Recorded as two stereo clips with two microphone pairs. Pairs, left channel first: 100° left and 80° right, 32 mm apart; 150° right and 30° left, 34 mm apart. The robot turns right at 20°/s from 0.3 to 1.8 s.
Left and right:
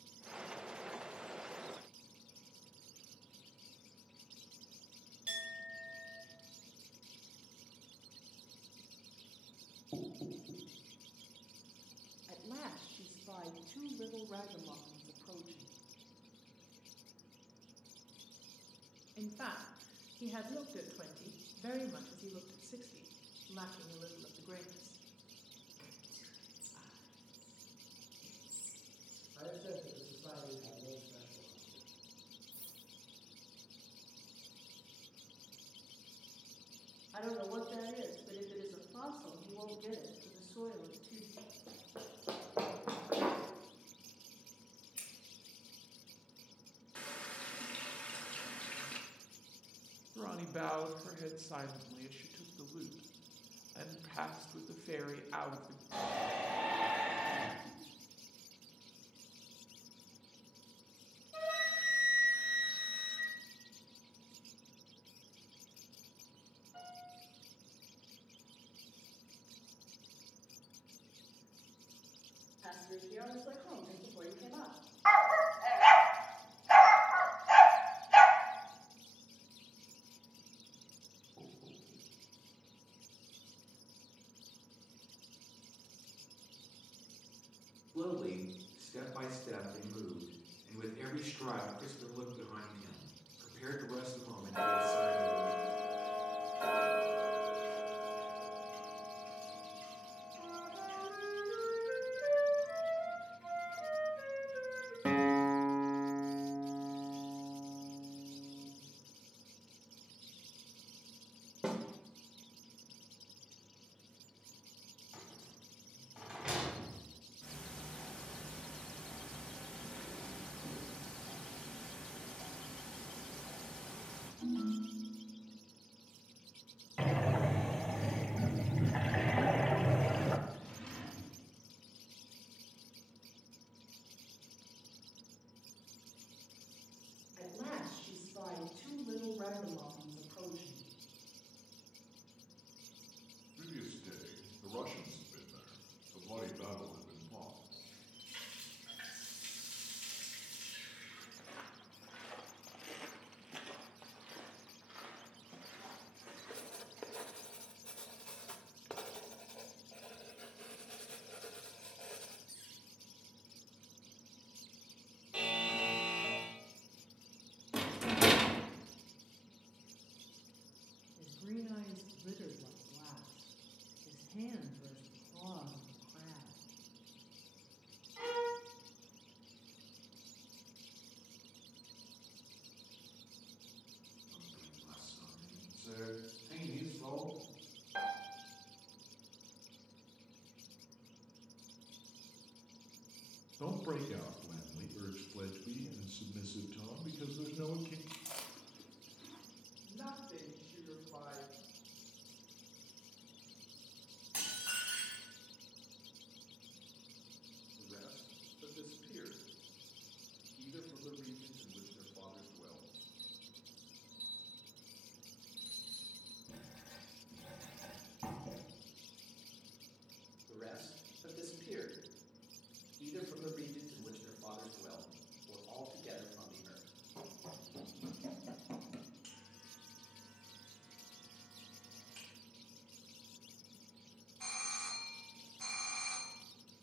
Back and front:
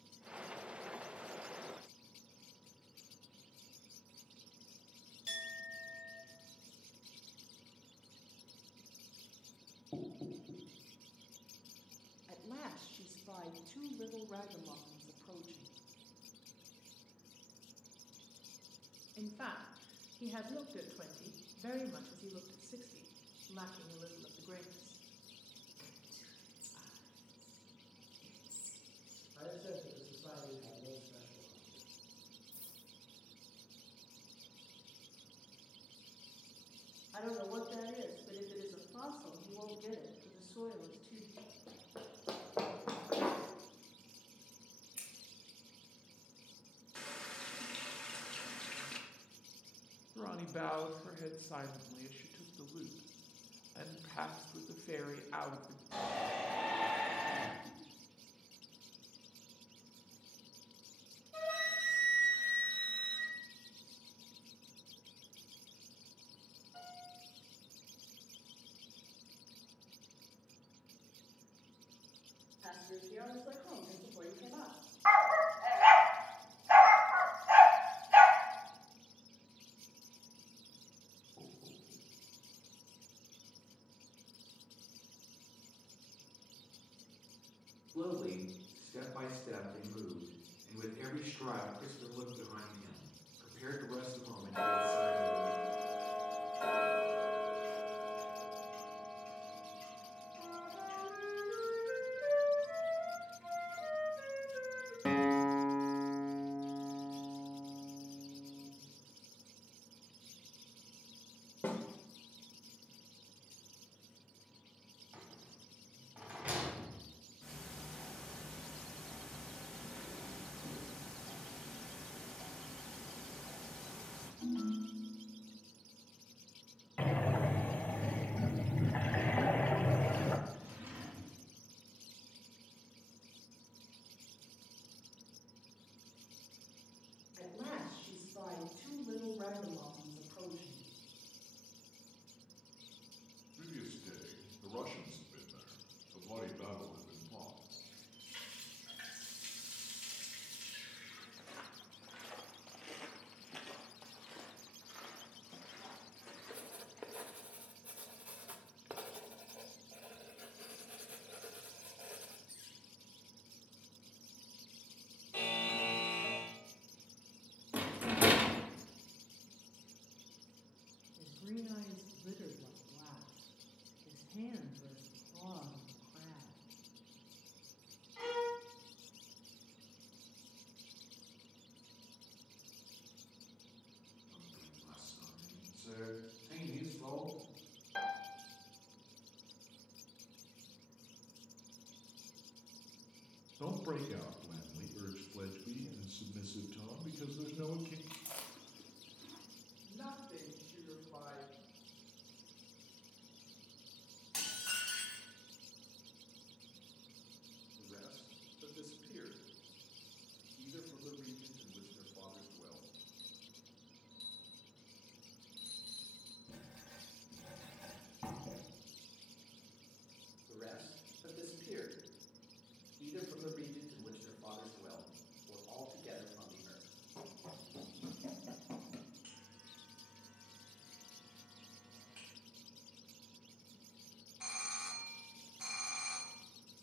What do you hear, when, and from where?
5.3 s a clink: 35° right, 2.5 m
9.9 s knocking: 135° left, 0.7 m
12.3 s a woman speaking: 90° right, 0.6 m
19.2 s a woman speaking: 20° right, 0.7 m
25.8 s whispering: 95° right, 2.5 m
29.4 s a man speaking: 90° right, 3 m
32.5 s a dropped coin: 30° right, 3 m
37.1 s a woman speaking: 150° left, 1.3 m
41.4 s running footsteps: 55° right, 1.6 m; by 43.4 s 100° right, 1.6 m
45.0 s scissors: 65° left, 1.5 m
47.0 s a running tap: 145° left, 0.6 m
50.1 s a woman speaking: 135° right, 0.5 m
55.9 s a shout: 75° right, 3 m
57.6 s a whoosh: 150° left, 1.3 m
61.3 s a flute: 105° right, 1.9 m
66.7 s a piano: 45° right, 1.6 m
72.6 s a woman speaking: 20° right, 2.5 m
75.0 s a dog barking: 25° left, 0.6 m
81.4 s knocking: 70° right, 2.5 m
87.9 s a man speaking: 5° left, 1.6 m
94.5 s ticking: 90° right, 3 m
100.4 s a flute: 40° right, 2.5 m
105.0 s a guitar: 50° right, 0.8 m
111.6 s a snare drum: 150° right, 0.8 m
115.1 s a rattle: 15° right, 2.5 m
117.4 s ticking: 150° left, 1.2 m
124.4 s a ringtone: 80° right, 3.5 m
127.0 s breathing: 175° left, 0.5 m
130.5 s a drawer: 35° left, 1.8 m
137.4 s a woman speaking: 55° left, 2 m
143.6 s a man speaking: 100° right, 1.0 m
147.7 s a running tap: 30° right, 1.7 m
151.4 s footsteps: 125° left, 1.5 m; by 157.4 s 65° right, 3 m
156.5 s writing: 50° left, 0.5 m
162.5 s a bird: 10° right, 2 m
165.3 s a buzzer: 135° right, 0.8 m
167.7 s a rattle: 5° right, 0.7 m
171.2 s a woman speaking: 10° left, 0.6 m
178.2 s a violin: 70° right, 1.1 m
184.3 s a man speaking: 40° right, 3.5 m
187.9 s a piano: 70° right, 1.1 m
193.6 s a man speaking: 65° left, 0.7 m
198.1 s chewing: 170° left, 0.7 m
199.8 s a woman speaking: 20° right, 2.5 m
204.3 s dishes clattering: 65° right, 2 m
207.8 s a man speaking: 115° left, 1.0 m
212.9 s a bell: 55° right, 3.5 m
216.5 s writing: 30° right, 3.5 m
220.5 s a man speaking: straight ahead, 1.4 m
227.2 s running footsteps: 35° right, 1.7 m; by 229.1 s 10° right, 0.8 m
229.2 s a buzzer: straight ahead, 2 m
234.4 s a doorbell: 55° left, 0.8 m